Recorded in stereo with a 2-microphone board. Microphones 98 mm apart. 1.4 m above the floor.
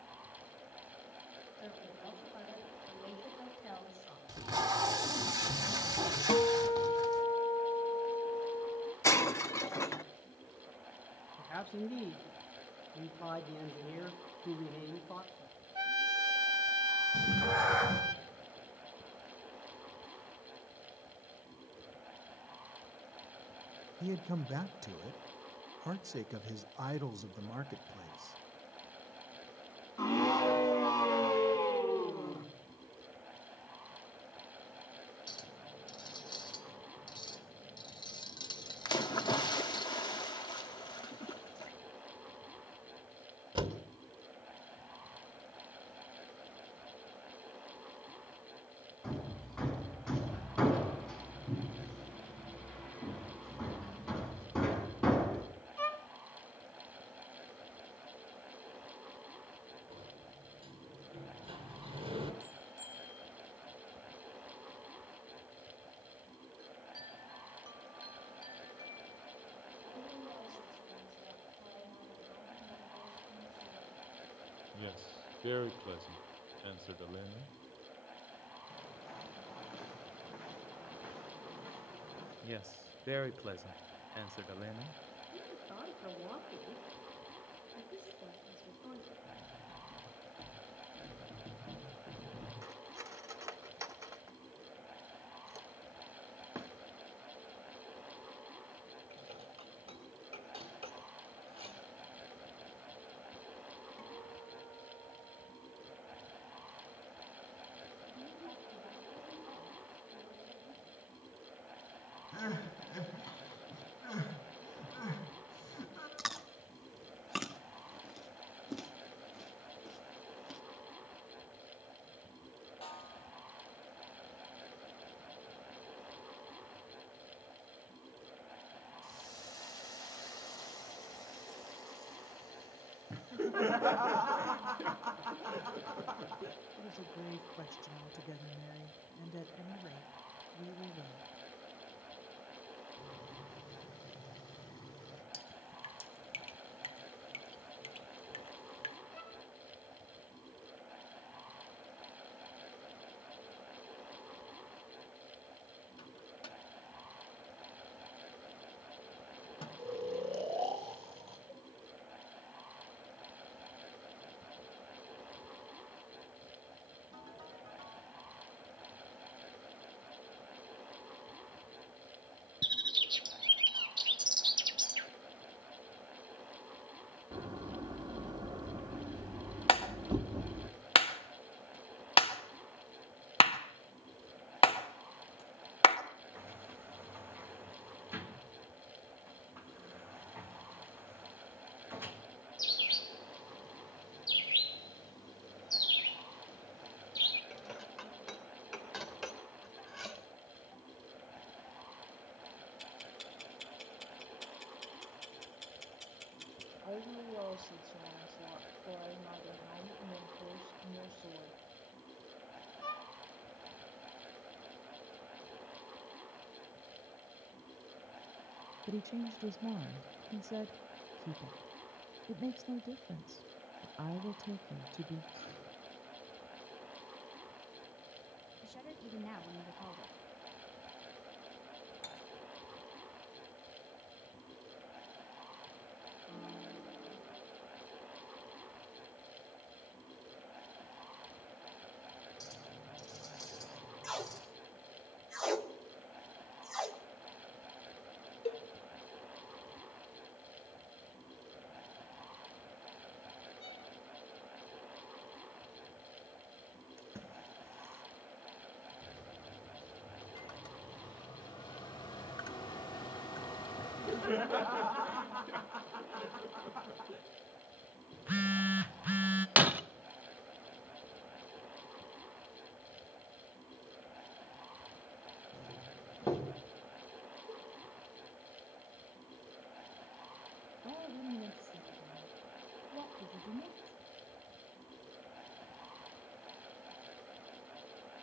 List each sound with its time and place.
1.6 s a woman speaking: 10° left (ahead or behind), 8 m; by 4.2 s 5° left (ahead or behind), 6.5 m
4.3 s tape being pulled: 45° right (ahead or behind), 2.0 m
6.3 s a guitar: 70° left (ahead or behind), 1.2 m
9.0 s breaking glass: 30° left (ahead or behind), 0.9 m
11.4 s a man speaking: 15° left (ahead or behind), 2.5 m
15.8 s a trumpet: 40° right (ahead or behind), 1.8 m
17.1 s a cat meowing: 5° right (ahead or behind), 3 m
24.0 s a man speaking: 40° right (ahead or behind), 0.7 m
30.0 s a scream: 40° left (ahead or behind), 2 m
35.3 s a clink: 50° left (ahead or behind), 0.8 m
38.9 s a splash: 50° left (ahead or behind), 1.6 m
43.5 s a door slam: 60° right (ahead or behind), 1.9 m
49.0 s hammering: 10° left (ahead or behind), 7 m
55.8 s a violin: 20° left (ahead or behind), 0.8 m
59.9 s a sliding door: 65° right (ahead or behind), 3.5 m
62.4 s a bell: 40° right (ahead or behind), 6 m
66.6 s a chime: 50° right (ahead or behind), 3 m
69.8 s a woman speaking: 45° right (ahead or behind), 9.5 m
74.7 s a man speaking: 65° right (ahead or behind), 0.7 m
78.7 s footsteps: 10° left (ahead or behind), 8 m; by 82.3 s 25° right (ahead or behind), 8.5 m
82.4 s a man speaking: 25° right (ahead or behind), 0.6 m
85.3 s a woman speaking: 10° right (ahead or behind), 3.5 m
89.2 s cutlery clinking: 80° right, 2.5 m
92.6 s cutlery clinking: 30° right (ahead or behind), 0.9 m
99.1 s dishes clattering: 85° right, 5 m
104.0 s a guitar: 5° left (ahead or behind), 8.5 m
108.1 s a woman speaking: 60° right (ahead or behind), 9 m
112.3 s crying: 40° left (ahead or behind), 5.5 m
116.2 s chewing: centre (ahead or behind), 1.2 m
122.8 s a snare drum: 75° left (ahead or behind), 1.8 m
129.0 s a hiss: 40° left (ahead or behind), 1.9 m
133.1 s laughter: 30° right (ahead or behind), 0.7 m
136.8 s a woman speaking: 35° left (ahead or behind), 1.1 m
143.0 s boiling: 45° left (ahead or behind), 5 m
145.3 s dripping: 75° left (ahead or behind), 1.3 m
149.1 s a violin: 15° left (ahead or behind), 4.5 m
156.0 s a microwave: 60° left (ahead or behind), 1.7 m
159.8 s snoring: 80° right, 4 m
161.5 s a cowbell: 20° left (ahead or behind), 5 m
167.1 s a ringtone: 50° right (ahead or behind), 6 m
172.6 s a bird: 50° right (ahead or behind), 0.6 m
177.3 s a door slam: 50° right (ahead or behind), 1.5 m
179.7 s a clap: 80° left, 1.6 m
186.3 s a sliding door: 20° right (ahead or behind), 2 m
192.6 s a bird: 40° left (ahead or behind), 0.9 m
197.5 s dishes clattering: centre (ahead or behind), 3.5 m
202.8 s ticking: centre (ahead or behind), 4.5 m
206.8 s a woman speaking: 50° right (ahead or behind), 1.4 m
212.8 s a violin: 50° left (ahead or behind), 1.3 m
218.9 s a woman speaking: 30° right (ahead or behind), 0.5 m
225.3 s a cough: 85° right, 9 m
228.6 s a woman speaking: centre (ahead or behind), 1.1 m
232.0 s cutlery clinking: 25° left (ahead or behind), 3 m
236.3 s a piano: 20° left (ahead or behind), 7 m
242.4 s a clink: 40° left (ahead or behind), 5.5 m
244.0 s tape being pulled: 5° right (ahead or behind), 2 m
248.4 s a cowbell: 80° left, 0.9 m
253.6 s a violin: 80° left, 2.5 m
257.0 s a splash: 25° right (ahead or behind), 1.9 m
259.0 s a microwave: 50° left (ahead or behind), 1.7 m
263.8 s laughter: 20° right (ahead or behind), 1.2 m
268.1 s a phone buzzing: 20° right (ahead or behind), 0.7 m
269.6 s breaking glass: 15° right (ahead or behind), 0.8 m
275.5 s a doorbell: 30° left (ahead or behind), 4.5 m
277.5 s a cowbell: 50° right (ahead or behind), 6 m
280.8 s a woman speaking: 70° right (ahead or behind), 1.3 m